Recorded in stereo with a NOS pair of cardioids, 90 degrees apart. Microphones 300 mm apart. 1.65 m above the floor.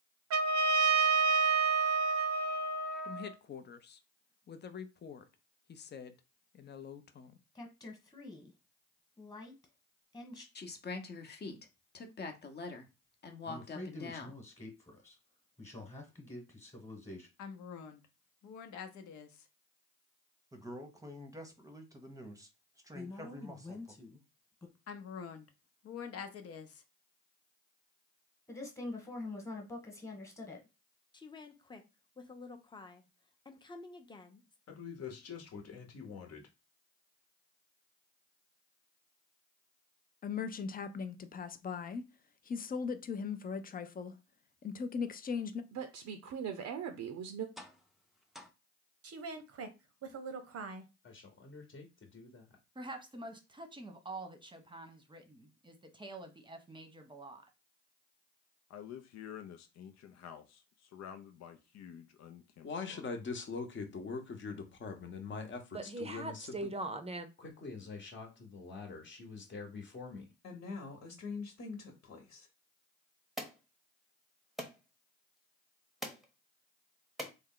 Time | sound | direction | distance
0.3 | a trumpet | 70° right | 0.7 m
3.0 | a woman speaking | 35° left | 0.6 m
7.5 | a woman speaking | 10° left | 1.4 m
10.6 | a woman speaking | 35° left | 0.8 m
13.4 | a man speaking | 10° left | 1.2 m
17.4 | a woman speaking | 70° left | 0.8 m
20.5 | a man speaking | 10° right | 0.8 m
22.9 | a woman speaking | 10° left | 1.4 m
24.9 | a woman speaking | 55° left | 0.8 m
28.5 | a woman speaking | 10° left | 1.3 m
31.1 | a woman speaking | 15° left | 0.8 m
34.7 | a man speaking | 55° left | 1.0 m
40.2 | a woman speaking | 30° left | 0.5 m
45.7 | a woman speaking | 70° right | 0.6 m
47.6 | tapping | straight ahead | 0.6 m
49.0 | a woman speaking | 50° right | 0.7 m
51.0 | a man speaking | 40° left | 1.0 m
52.8 | a woman speaking | 15° right | 0.9 m
58.7 | a man speaking | 65° left | 0.6 m
62.6 | a man speaking | 40° left | 0.9 m
65.7 | a woman speaking | 20° right | 0.6 m
67.4 | a man speaking | 35° left | 1.0 m
70.4 | a woman speaking | 65° left | 1.2 m
73.4 | an alarm | straight ahead | 0.9 m